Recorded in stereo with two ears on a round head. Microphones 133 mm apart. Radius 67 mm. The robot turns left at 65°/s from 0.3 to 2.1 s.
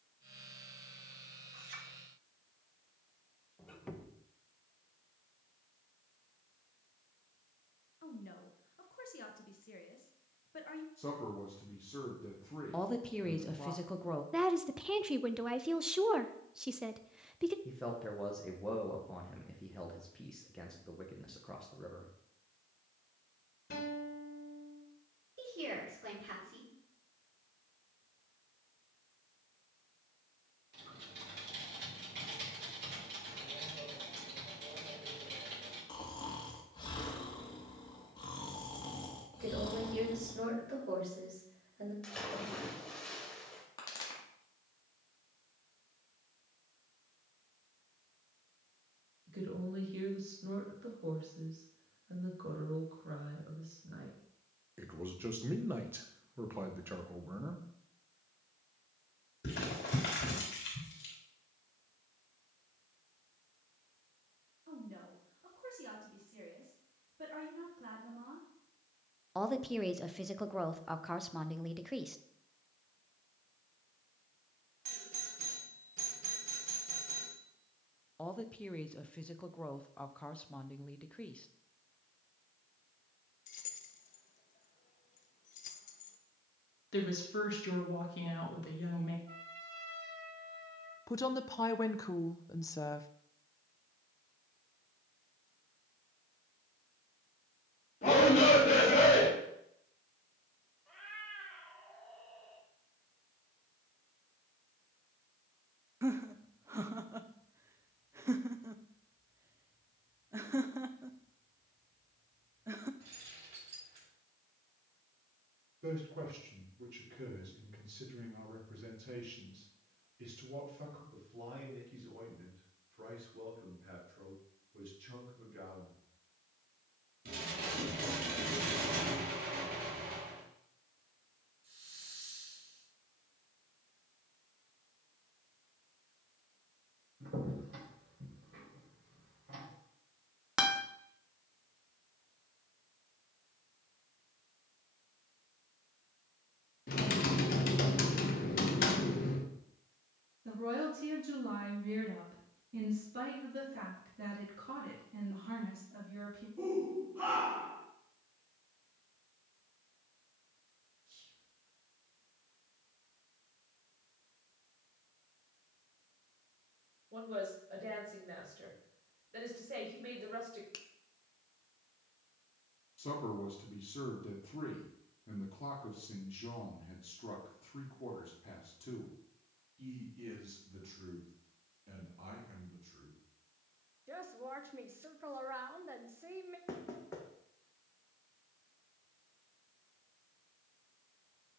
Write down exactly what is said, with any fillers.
All the periods of physical growth. That is the pantry window, I feel sure, she said. Because all the periods of physical growth are correspondingly decreased. All the periods of physical growth are correspondingly decreased. There was first you're walking out with a young man. Put on the pie when cool and serve. The royalty of July reared up, in spite of the fact that it caught it in the harness of European. One was a dancing master. That is to say, he made the rustic. Supper was to be served at three, and the clock of Saint Jean had struck three quarters past two. He is the truth, and I am the truth. Just watch me circle around and see me.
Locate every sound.
1.5 s a clink: 65° right (ahead or behind), 5.5 m; by 1.9 s 80° right, 5.5 m
3.6 s a squeak: 5° left (ahead or behind), 0.8 m
8.0 s a woman speaking: 60° left (ahead or behind), 1.3 m
11.0 s a man speaking: 15° left (ahead or behind), 1.4 m
12.7 s a woman speaking: 5° left (ahead or behind), 0.7 m
14.3 s a woman speaking: 5° right (ahead or behind), 0.6 m
17.6 s a man speaking: 5° left (ahead or behind), 1.2 m
23.7 s a guitar: 65° left (ahead or behind), 2.5 m
25.4 s a woman speaking: 70° right (ahead or behind), 3.5 m
30.7 s typing on a keyboard: 75° right (ahead or behind), 5 m
35.9 s snoring: 30° left (ahead or behind), 1.5 m
39.4 s a woman speaking: 75° right (ahead or behind), 5.5 m
42.0 s a splash: 5° left (ahead or behind), 2.5 m
43.8 s a pop: 25° left (ahead or behind), 1.9 m
49.3 s a woman speaking: 85° right, 2.5 m
54.8 s a man speaking: 15° right (ahead or behind), 1.1 m
59.4 s crumpling: 80° left, 3 m
64.7 s a woman speaking: 55° right (ahead or behind), 3 m
69.3 s a woman speaking: centre (ahead or behind), 0.6 m
74.8 s a doorbell: 50° right (ahead or behind), 2 m
78.2 s a woman speaking: 10° left (ahead or behind), 0.7 m
83.5 s keys jangling: 55° left (ahead or behind), 0.8 m
86.9 s a woman speaking: 80° left, 2 m
89.3 s a trumpet: 85° right, 4.5 m
91.1 s a woman speaking: 25° left (ahead or behind), 0.5 m
98.0 s a shout: 50° left (ahead or behind), 3 m
100.9 s a cat meowing: centre (ahead or behind), 2.0 m
106.0 s laughter: 15° right (ahead or behind), 0.6 m
113.0 s keys jangling: 45° right (ahead or behind), 5 m
115.8 s a man speaking: 80° right, 4.5 m
121.1 s a man speaking: 90° right, 5 m
127.2 s dishes clattering: 65° right (ahead or behind), 2.5 m
131.6 s a hiss: 45° right (ahead or behind), 2.5 m
137.2 s a crack: 85° right, 5 m
140.6 s a guitar: 5° right (ahead or behind), 1.3 m
146.9 s typing on a keyboard: 65° left (ahead or behind), 1.0 m
150.4 s a woman speaking: 65° right (ahead or behind), 3.5 m
156.6 s a shout: 15° right (ahead or behind), 2.5 m
161.1 s whispering: 65° right (ahead or behind), 2.5 m
167.1 s a woman speaking: 60° right (ahead or behind), 4.5 m
170.7 s a finger snap: 30° left (ahead or behind), 0.6 m
173.0 s a man speaking: 45° left (ahead or behind), 1.5 m
179.8 s a man speaking: 45° right (ahead or behind), 3 m
184.1 s a woman speaking: 15° right (ahead or behind), 1.1 m
186.7 s knocking: 20° left (ahead or behind), 1.6 m